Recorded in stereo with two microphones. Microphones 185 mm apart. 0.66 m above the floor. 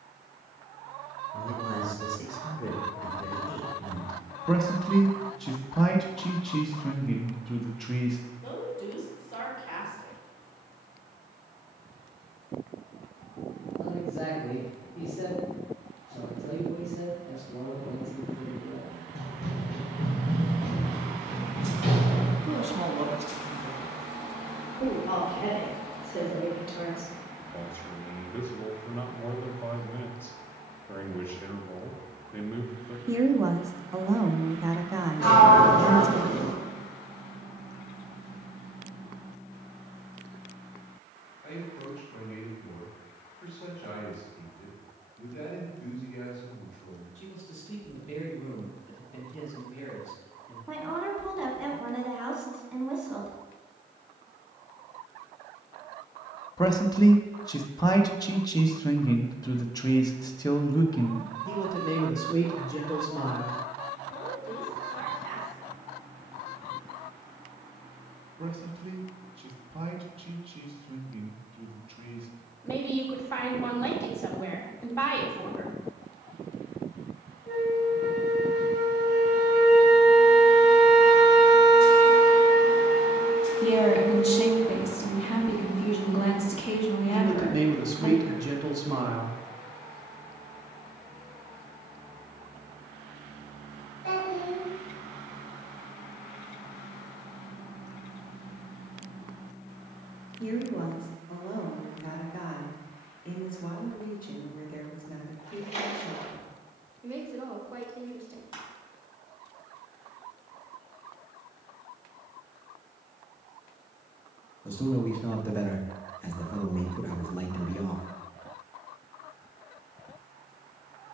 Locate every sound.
1.3 s a man speaking: 30° left (ahead or behind), 1.5 m
4.5 s a man speaking: centre (ahead or behind), 0.6 m
8.4 s a woman speaking: 45° left (ahead or behind), 2.0 m
13.8 s a man speaking: 35° left (ahead or behind), 1.4 m
19.1 s running footsteps: 65° left (ahead or behind), 1.4 m
22.5 s a man speaking: 35° right (ahead or behind), 0.9 m
24.8 s a woman speaking: 55° left (ahead or behind), 2 m
27.4 s a man speaking: 10° left (ahead or behind), 0.7 m
33.1 s a woman speaking: 15° right (ahead or behind), 0.6 m
35.2 s a sliding door: 65° left (ahead or behind), 3 m
41.4 s a man speaking: 70° left (ahead or behind), 2.5 m
47.1 s a man speaking: 40° left (ahead or behind), 1.6 m
50.7 s a woman speaking: 5° right (ahead or behind), 1.5 m
56.6 s a man speaking: 20° left (ahead or behind), 0.6 m
61.5 s a man speaking: 20° left (ahead or behind), 1.1 m
64.1 s a woman speaking: 80° left, 3 m
68.4 s a man speaking: 30° right (ahead or behind), 0.8 m
72.6 s a woman speaking: 15° left (ahead or behind), 1.1 m
77.5 s a flute: 60° left (ahead or behind), 2 m
83.6 s a woman speaking: 35° left (ahead or behind), 1.1 m
87.1 s a man speaking: 20° right (ahead or behind), 1.1 m
94.0 s a child speaking: 75° left (ahead or behind), 2.5 m
100.4 s a woman speaking: 50° left (ahead or behind), 1.6 m
105.4 s a splash: 35° left (ahead or behind), 1.3 m
107.0 s a woman speaking: 15° right (ahead or behind), 1.2 m
108.5 s crushing: 25° left (ahead or behind), 2.5 m
114.7 s a man speaking: 10° left (ahead or behind), 0.8 m